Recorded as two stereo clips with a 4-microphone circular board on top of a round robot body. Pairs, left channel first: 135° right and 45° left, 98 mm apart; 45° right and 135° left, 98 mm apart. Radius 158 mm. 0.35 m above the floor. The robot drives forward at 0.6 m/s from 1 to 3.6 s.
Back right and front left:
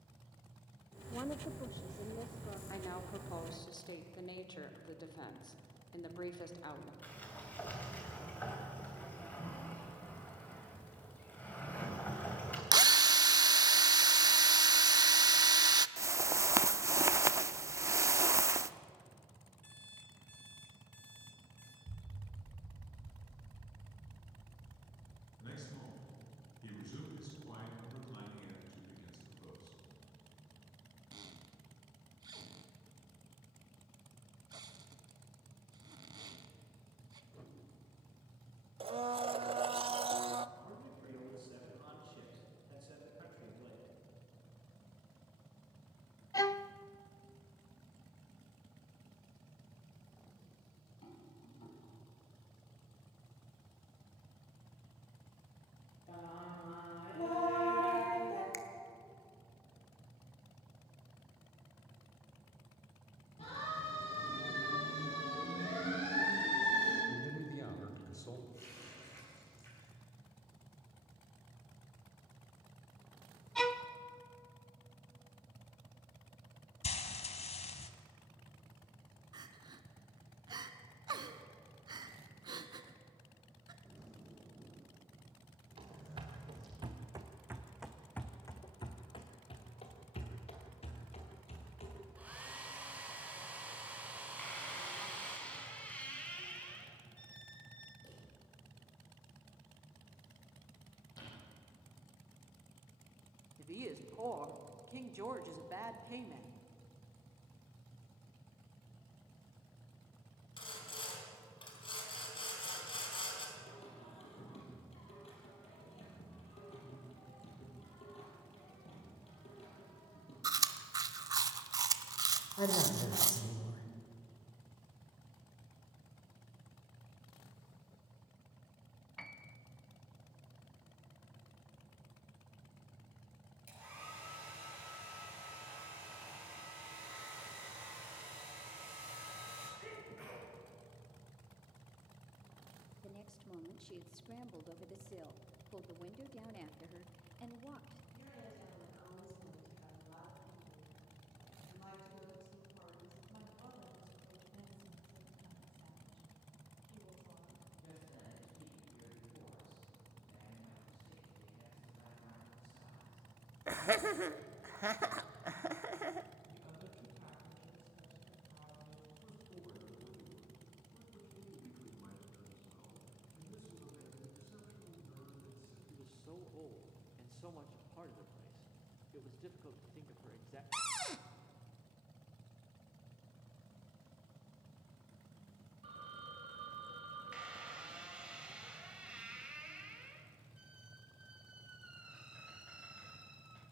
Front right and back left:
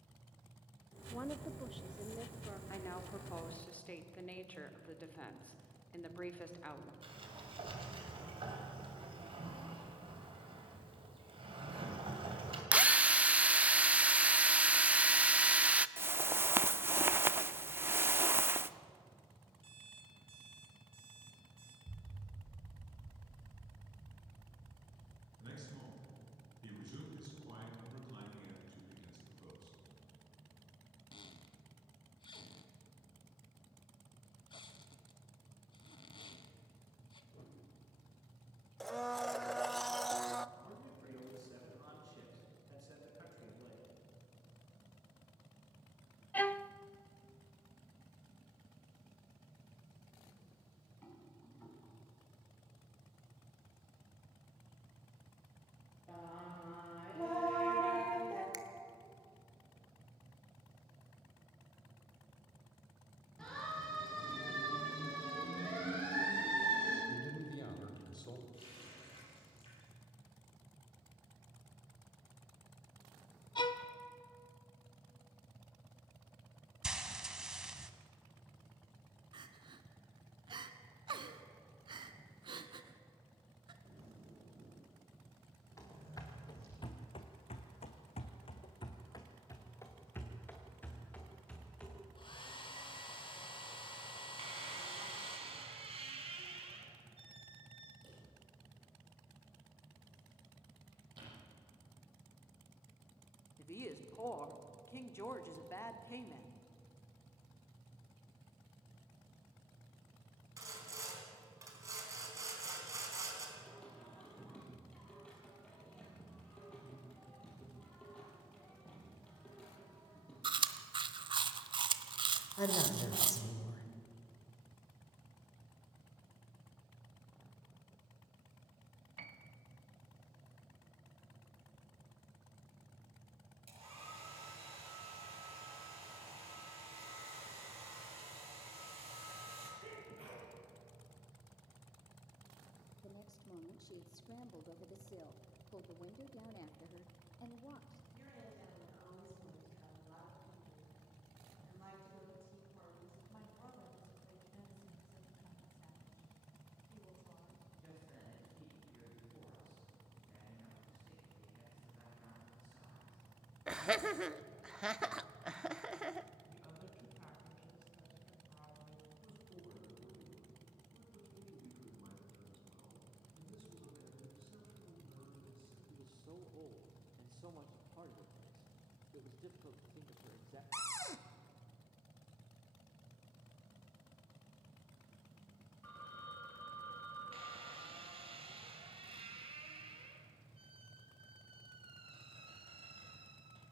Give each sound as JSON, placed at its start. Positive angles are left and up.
{"t": 1.1, "sound": "a woman speaking", "azimuth_deg": -80, "distance_m": 0.8}
{"t": 2.7, "sound": "a woman speaking", "azimuth_deg": -90, "distance_m": 1.7}
{"t": 7.0, "sound": "a sliding door", "azimuth_deg": 155, "distance_m": 3.0}
{"t": 12.7, "sound": "a drill", "azimuth_deg": 65, "distance_m": 0.6}
{"t": 16.0, "sound": "a whoosh", "azimuth_deg": 85, "distance_m": 0.6}
{"t": 19.6, "sound": "an alarm clock", "azimuth_deg": 150, "distance_m": 3.0}
{"t": 21.9, "sound": "an explosion", "azimuth_deg": 65, "distance_m": 1.7}
{"t": 25.4, "sound": "a man speaking", "azimuth_deg": 180, "distance_m": 7.5}
{"t": 31.1, "sound": "a squeak", "azimuth_deg": -5, "distance_m": 0.7}
{"t": 37.3, "sound": "a whoosh", "azimuth_deg": -55, "distance_m": 2.5}
{"t": 38.8, "sound": "a blender", "azimuth_deg": 45, "distance_m": 0.6}
{"t": 40.6, "sound": "a man speaking", "azimuth_deg": 85, "distance_m": 6.5}
{"t": 46.3, "sound": "a violin", "azimuth_deg": -110, "distance_m": 0.6}
{"t": 51.0, "sound": "a rattle", "azimuth_deg": -115, "distance_m": 5.0}
{"t": 56.1, "sound": "singing", "azimuth_deg": -125, "distance_m": 4.0}
{"t": 58.5, "sound": "a finger snap", "azimuth_deg": 170, "distance_m": 1.5}
{"t": 63.4, "sound": "a siren", "azimuth_deg": -130, "distance_m": 9.0}
{"t": 67.1, "sound": "a man speaking", "azimuth_deg": -80, "distance_m": 3.0}
{"t": 68.5, "sound": "a running tap", "azimuth_deg": -70, "distance_m": 8.0}
{"t": 73.5, "sound": "a violin", "azimuth_deg": -50, "distance_m": 1.4}
{"t": 76.8, "sound": "frying", "azimuth_deg": -140, "distance_m": 1.1}
{"t": 79.3, "sound": "crying", "azimuth_deg": 95, "distance_m": 0.7}
{"t": 83.8, "sound": "a zipper", "azimuth_deg": 140, "distance_m": 10.0}
{"t": 85.8, "sound": "running footsteps", "azimuth_deg": 15, "distance_m": 3.0}
{"t": 92.2, "sound": "a hair dryer", "azimuth_deg": -30, "distance_m": 3.0}
{"t": 94.4, "sound": "a squeak", "azimuth_deg": 150, "distance_m": 2.5}
{"t": 98.0, "sound": "a drawer", "azimuth_deg": 175, "distance_m": 6.5}
{"t": 103.6, "sound": "a woman speaking", "azimuth_deg": 0, "distance_m": 1.7}
{"t": 110.6, "sound": "sawing", "azimuth_deg": -170, "distance_m": 4.0}
{"t": 113.6, "sound": "singing", "azimuth_deg": -125, "distance_m": 5.5}
{"t": 120.4, "sound": "chewing", "azimuth_deg": 100, "distance_m": 0.8}
{"t": 122.6, "sound": "a man speaking", "azimuth_deg": -95, "distance_m": 2.0}
{"t": 129.2, "sound": "a piano", "azimuth_deg": 140, "distance_m": 0.5}
{"t": 133.7, "sound": "a hair dryer", "azimuth_deg": 120, "distance_m": 7.0}
{"t": 139.8, "sound": "a sneeze", "azimuth_deg": 140, "distance_m": 6.0}
{"t": 143.0, "sound": "a woman speaking", "azimuth_deg": -55, "distance_m": 1.1}
{"t": 148.1, "sound": "a woman speaking", "azimuth_deg": -160, "distance_m": 9.5}
{"t": 153.3, "sound": "a woman speaking", "azimuth_deg": 20, "distance_m": 4.5}
{"t": 157.8, "sound": "a man speaking", "azimuth_deg": -145, "distance_m": 6.5}
{"t": 163.7, "sound": "laughter", "azimuth_deg": 65, "distance_m": 0.8}
{"t": 166.4, "sound": "a woman speaking", "azimuth_deg": 55, "distance_m": 5.5}
{"t": 169.2, "sound": "a man speaking", "azimuth_deg": 160, "distance_m": 6.5}
{"t": 175.9, "sound": "a man speaking", "azimuth_deg": 145, "distance_m": 1.4}
{"t": 180.7, "sound": "a cupboard door", "azimuth_deg": -55, "distance_m": 1.0}
{"t": 185.8, "sound": "a phone ringing", "azimuth_deg": 25, "distance_m": 3.0}
{"t": 187.3, "sound": "a squeak", "azimuth_deg": 125, "distance_m": 2.0}